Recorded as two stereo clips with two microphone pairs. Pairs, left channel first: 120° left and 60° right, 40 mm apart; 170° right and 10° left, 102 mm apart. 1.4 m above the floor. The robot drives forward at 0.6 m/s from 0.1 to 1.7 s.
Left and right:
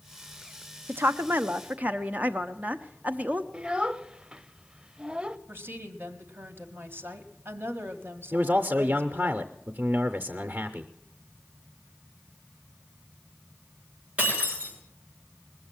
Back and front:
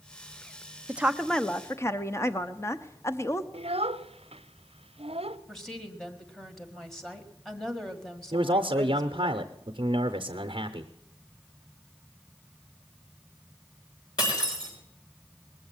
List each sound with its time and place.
0.9 s a woman speaking: 65° right, 0.7 m; by 3.4 s 110° right, 0.7 m
3.5 s a child speaking: 5° left, 0.6 m
5.5 s a woman speaking: 85° right, 1.5 m
8.3 s a man speaking: 25° right, 0.6 m
14.2 s breaking glass: 120° right, 6 m